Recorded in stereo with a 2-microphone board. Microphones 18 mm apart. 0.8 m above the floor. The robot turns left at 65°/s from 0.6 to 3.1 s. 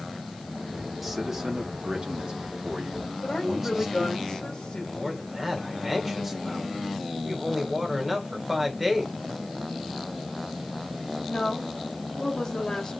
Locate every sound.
1.0 s a man speaking: 15° right, 1.9 m; by 4.2 s 150° right, 1.9 m
3.2 s a woman speaking: 45° left (ahead or behind), 4.5 m
4.9 s a man speaking: 20° right (ahead or behind), 2.5 m
11.3 s a woman speaking: 40° left (ahead or behind), 2.5 m